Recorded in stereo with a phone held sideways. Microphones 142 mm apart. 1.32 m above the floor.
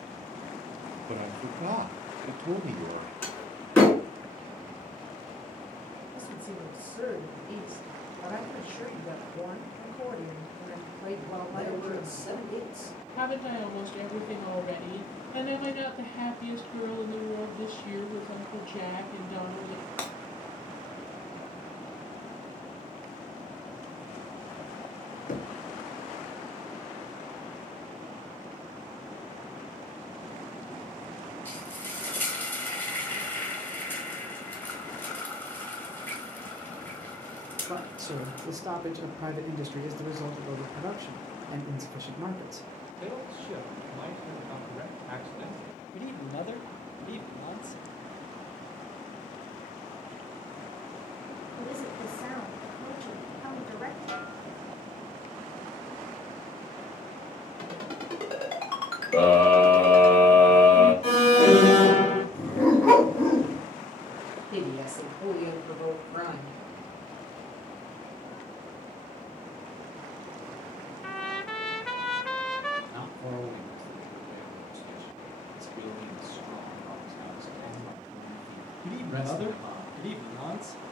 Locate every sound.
1.1 s a man speaking: 65° right (ahead or behind), 0.6 m
3.2 s a door slam: 15° left (ahead or behind), 2.5 m
6.2 s a woman speaking: 10° left (ahead or behind), 1.7 m
11.5 s a man speaking: 20° left (ahead or behind), 2.5 m
13.2 s a woman speaking: 60° left (ahead or behind), 1.4 m
20.0 s breaking glass: 10° left (ahead or behind), 1.1 m
25.3 s knocking: 70° left (ahead or behind), 0.5 m
31.4 s frying: 10° left (ahead or behind), 1.4 m
37.7 s a man speaking: 25° right (ahead or behind), 0.7 m
43.0 s a man speaking: 10° right (ahead or behind), 1.1 m
45.9 s a man speaking: 60° left (ahead or behind), 0.5 m
51.6 s a woman speaking: 5° left (ahead or behind), 1.6 m
54.1 s a snare drum: 45° right (ahead or behind), 1.3 m
57.6 s a ringtone: 40° right (ahead or behind), 1.9 m
59.1 s a scream: 10° left (ahead or behind), 1.5 m
61.0 s an alarm: 45° left (ahead or behind), 1.6 m
62.3 s a dog barking: 10° left (ahead or behind), 2 m
64.1 s a woman speaking: 60° left (ahead or behind), 1.9 m
71.0 s a trumpet: 5° left (ahead or behind), 0.6 m
72.9 s a man speaking: 25° right (ahead or behind), 1.2 m
78.8 s a man speaking: 5° left (ahead or behind), 1.3 m